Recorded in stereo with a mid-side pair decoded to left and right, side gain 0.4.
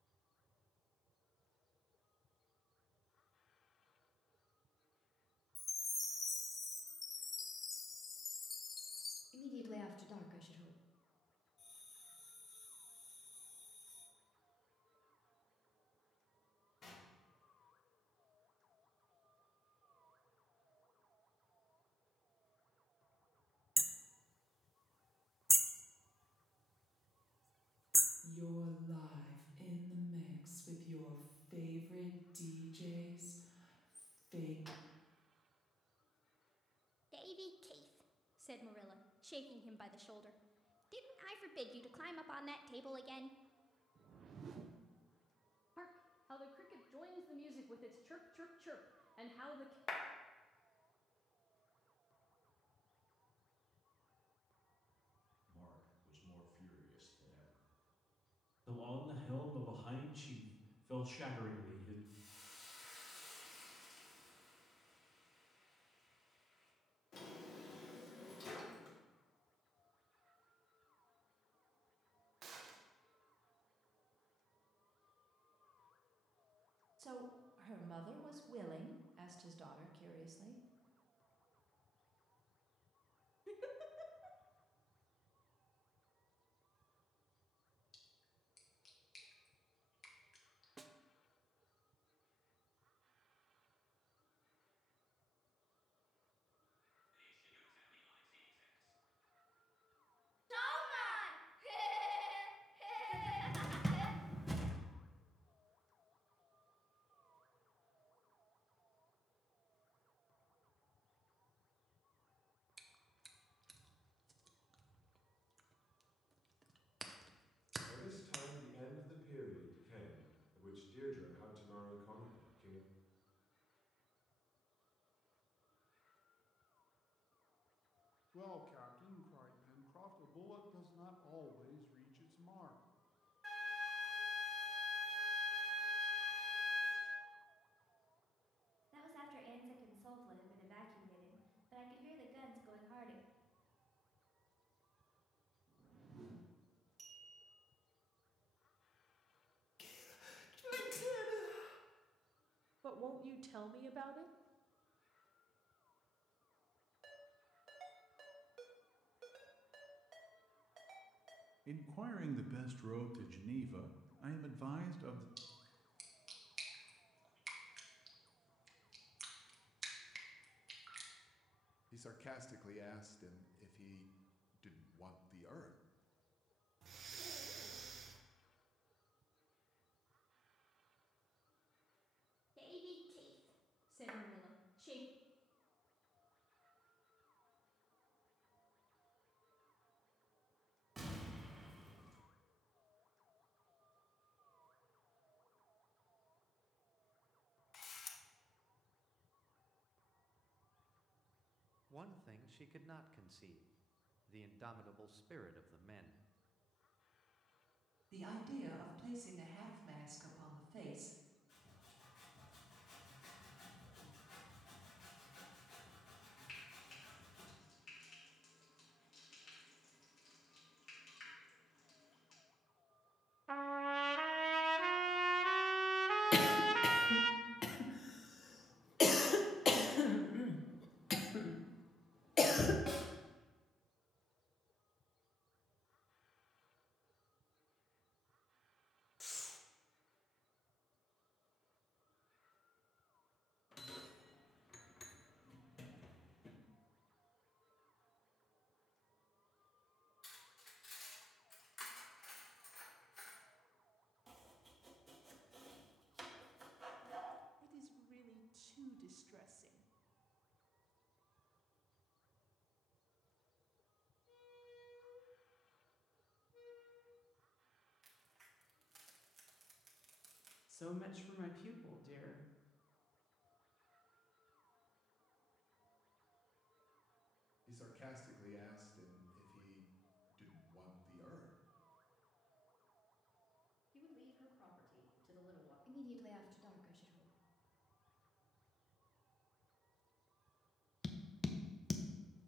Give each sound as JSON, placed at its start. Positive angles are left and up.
{"t": 5.5, "sound": "a chime", "azimuth_deg": 70, "distance_m": 3.0}
{"t": 6.9, "sound": "a chime", "azimuth_deg": 45, "distance_m": 0.6}
{"t": 9.3, "sound": "a woman speaking", "azimuth_deg": 60, "distance_m": 1.0}
{"t": 11.6, "sound": "a bell", "azimuth_deg": 55, "distance_m": 2.5}
{"t": 16.8, "sound": "knocking", "azimuth_deg": 55, "distance_m": 2.5}
{"t": 23.8, "sound": "hammering", "azimuth_deg": -10, "distance_m": 0.6}
{"t": 28.2, "sound": "a woman speaking", "azimuth_deg": 15, "distance_m": 2.0}
{"t": 34.6, "sound": "a gunshot", "azimuth_deg": -5, "distance_m": 0.7}
{"t": 37.1, "sound": "a woman speaking", "azimuth_deg": -10, "distance_m": 0.6}
{"t": 44.0, "sound": "a whoosh", "azimuth_deg": -60, "distance_m": 0.5}
{"t": 45.8, "sound": "a woman speaking", "azimuth_deg": 5, "distance_m": 0.6}
{"t": 49.9, "sound": "a clap", "azimuth_deg": 60, "distance_m": 1.1}
{"t": 55.5, "sound": "a man speaking", "azimuth_deg": 20, "distance_m": 3.0}
{"t": 58.7, "sound": "a man speaking", "azimuth_deg": 15, "distance_m": 2.5}
{"t": 62.0, "sound": "frying", "azimuth_deg": 40, "distance_m": 2.5}
{"t": 67.1, "sound": "a drawer", "azimuth_deg": 60, "distance_m": 2.0}
{"t": 72.4, "sound": "a gunshot", "azimuth_deg": -65, "distance_m": 0.9}
{"t": 77.0, "sound": "a woman speaking", "azimuth_deg": -50, "distance_m": 1.2}
{"t": 83.5, "sound": "a giggle", "azimuth_deg": -5, "distance_m": 1.0}
{"t": 87.9, "sound": "a splash", "azimuth_deg": 40, "distance_m": 1.4}
{"t": 90.8, "sound": "a snare drum", "azimuth_deg": -30, "distance_m": 0.5}
{"t": 97.1, "sound": "whispering", "azimuth_deg": 25, "distance_m": 2.5}
{"t": 100.5, "sound": "laughter", "azimuth_deg": -5, "distance_m": 0.9}
{"t": 103.1, "sound": "a cupboard door", "azimuth_deg": 0, "distance_m": 1.2}
{"t": 112.8, "sound": "chewing", "azimuth_deg": -30, "distance_m": 0.8}
{"t": 117.9, "sound": "a man speaking", "azimuth_deg": 30, "distance_m": 3.0}
{"t": 128.3, "sound": "a man speaking", "azimuth_deg": 55, "distance_m": 0.8}
{"t": 133.4, "sound": "a flute", "azimuth_deg": -15, "distance_m": 1.4}
{"t": 138.9, "sound": "a woman speaking", "azimuth_deg": -60, "distance_m": 1.6}
{"t": 145.7, "sound": "a whoosh", "azimuth_deg": -50, "distance_m": 1.5}
{"t": 147.0, "sound": "a clink", "azimuth_deg": -45, "distance_m": 1.2}
{"t": 149.8, "sound": "a sneeze", "azimuth_deg": 60, "distance_m": 1.1}
{"t": 152.8, "sound": "a woman speaking", "azimuth_deg": -65, "distance_m": 0.6}
{"t": 157.0, "sound": "a ringtone", "azimuth_deg": -60, "distance_m": 1.3}
{"t": 161.7, "sound": "a man speaking", "azimuth_deg": -50, "distance_m": 0.5}
{"t": 165.4, "sound": "a splash", "azimuth_deg": -40, "distance_m": 1.1}
{"t": 171.9, "sound": "a man speaking", "azimuth_deg": 30, "distance_m": 0.7}
{"t": 176.8, "sound": "breathing", "azimuth_deg": -65, "distance_m": 0.7}
{"t": 182.6, "sound": "a woman speaking", "azimuth_deg": 5, "distance_m": 1.3}
{"t": 184.1, "sound": "a clap", "azimuth_deg": -20, "distance_m": 1.8}
{"t": 191.0, "sound": "an explosion", "azimuth_deg": -25, "distance_m": 1.8}
{"t": 197.7, "sound": "a camera shutter", "azimuth_deg": 55, "distance_m": 0.6}
{"t": 201.9, "sound": "a man speaking", "azimuth_deg": -35, "distance_m": 0.5}
{"t": 208.1, "sound": "a woman speaking", "azimuth_deg": -70, "distance_m": 1.9}
{"t": 211.5, "sound": "sawing", "azimuth_deg": 70, "distance_m": 2.5}
{"t": 216.5, "sound": "frying", "azimuth_deg": 50, "distance_m": 3.0}
{"t": 223.5, "sound": "a trumpet", "azimuth_deg": -30, "distance_m": 0.6}
{"t": 226.3, "sound": "a cough", "azimuth_deg": 45, "distance_m": 0.8}
{"t": 232.9, "sound": "a snare drum", "azimuth_deg": 10, "distance_m": 2.5}
{"t": 239.2, "sound": "breathing", "azimuth_deg": 20, "distance_m": 0.7}
{"t": 243.7, "sound": "a bell", "azimuth_deg": 30, "distance_m": 1.0}
{"t": 250.2, "sound": "cutlery clinking", "azimuth_deg": 40, "distance_m": 2.5}
{"t": 254.3, "sound": "chopping", "azimuth_deg": -30, "distance_m": 1.4}
{"t": 257.6, "sound": "a woman speaking", "azimuth_deg": -60, "distance_m": 0.6}
{"t": 264.3, "sound": "a squeak", "azimuth_deg": 50, "distance_m": 1.0}
{"t": 268.0, "sound": "a crack", "azimuth_deg": -40, "distance_m": 1.3}
{"t": 270.7, "sound": "a woman speaking", "azimuth_deg": 55, "distance_m": 1.1}
{"t": 277.7, "sound": "a man speaking", "azimuth_deg": 15, "distance_m": 2.0}
{"t": 283.9, "sound": "a woman speaking", "azimuth_deg": 40, "distance_m": 3.0}
{"t": 285.9, "sound": "a woman speaking", "azimuth_deg": 20, "distance_m": 1.9}
{"t": 291.0, "sound": "tapping", "azimuth_deg": 30, "distance_m": 0.6}